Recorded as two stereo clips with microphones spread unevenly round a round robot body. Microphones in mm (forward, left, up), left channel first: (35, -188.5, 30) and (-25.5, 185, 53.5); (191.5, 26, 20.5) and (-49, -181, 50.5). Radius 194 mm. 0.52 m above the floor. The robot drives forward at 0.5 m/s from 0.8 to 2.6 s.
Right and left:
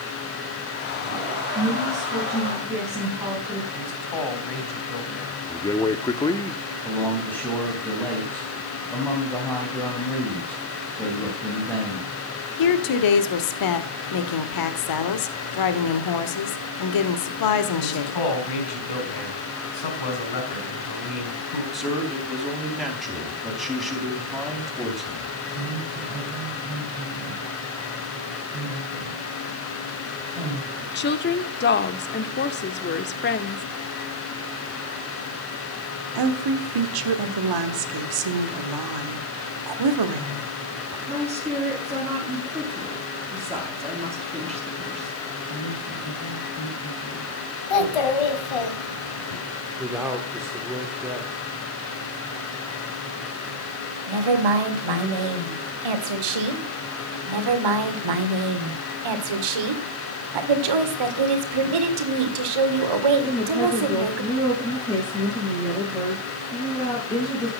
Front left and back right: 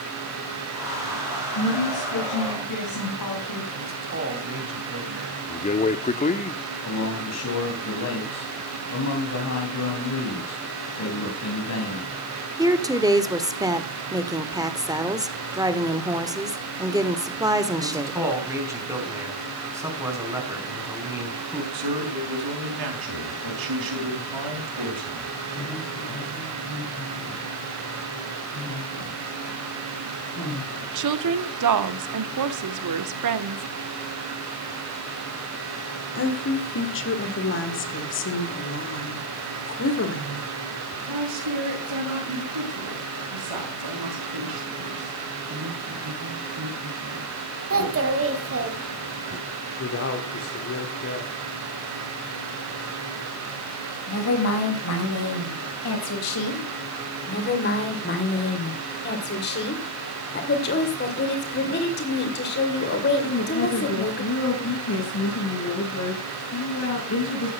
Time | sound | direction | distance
1.6 | a woman speaking | 15° left | 5 m
3.8 | a man speaking | 90° right | 4 m
5.5 | a man speaking | 10° right | 1.1 m
6.8 | a man speaking | 5° left | 3.5 m
12.6 | a woman speaking | 60° right | 1.4 m
17.8 | a man speaking | 60° right | 5.5 m
21.7 | a man speaking | 170° right | 4 m
25.5 | a woman speaking | 10° left | 9 m
30.9 | a woman speaking | 135° right | 1.0 m
36.1 | a woman speaking | 85° left | 1.7 m
41.1 | a woman speaking | 170° right | 4 m
45.5 | a woman speaking | 110° right | 5.5 m
47.7 | a child speaking | 90° right | 2.5 m
49.8 | a man speaking | 15° left | 1.8 m
54.1 | a woman speaking | 80° left | 3 m
57.3 | a woman speaking | 95° left | 2.5 m
63.2 | a woman speaking | straight ahead | 8.5 m